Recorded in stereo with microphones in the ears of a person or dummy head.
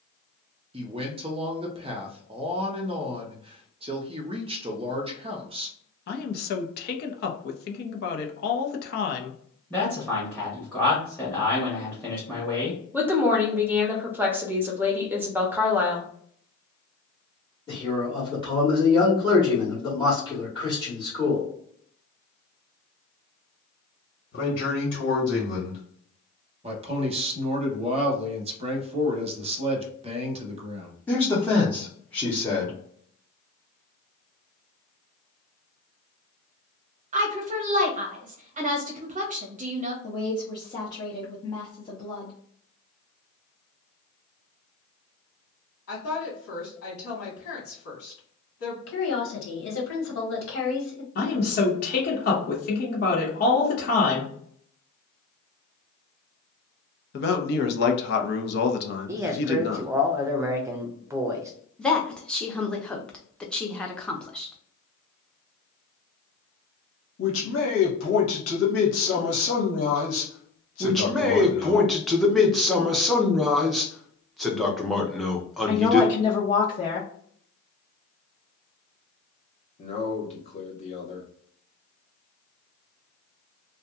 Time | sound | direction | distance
0.7 | a man speaking | 25° right (ahead or behind) | 0.5 m
6.1 | a woman speaking | 55° left (ahead or behind) | 0.6 m
9.7 | a man speaking | centre (ahead or behind) | 1.0 m
12.9 | a woman speaking | 15° right (ahead or behind) | 0.6 m
17.7 | a man speaking | 15° left (ahead or behind) | 1.2 m
24.3 | a man speaking | 60° left (ahead or behind) | 1.6 m
26.6 | a man speaking | 25° right (ahead or behind) | 0.8 m
31.1 | a man speaking | 5° left (ahead or behind) | 0.7 m
37.1 | a woman speaking | 45° right (ahead or behind) | 0.6 m
40.0 | a woman speaking | 20° left (ahead or behind) | 0.6 m
45.9 | a woman speaking | 65° left (ahead or behind) | 1.6 m
48.9 | a woman speaking | 70° left (ahead or behind) | 1.3 m
51.1 | a woman speaking | 60° left (ahead or behind) | 0.9 m
57.1 | a man speaking | 60° left (ahead or behind) | 0.6 m
59.1 | a man speaking | 20° right (ahead or behind) | 0.5 m
61.8 | a woman speaking | 5° right (ahead or behind) | 0.5 m
67.2 | a man speaking | 85° left | 1.2 m
70.8 | a man speaking | 10° right (ahead or behind) | 0.5 m
75.7 | a woman speaking | 35° left (ahead or behind) | 0.6 m
79.8 | a man speaking | 25° left (ahead or behind) | 0.8 m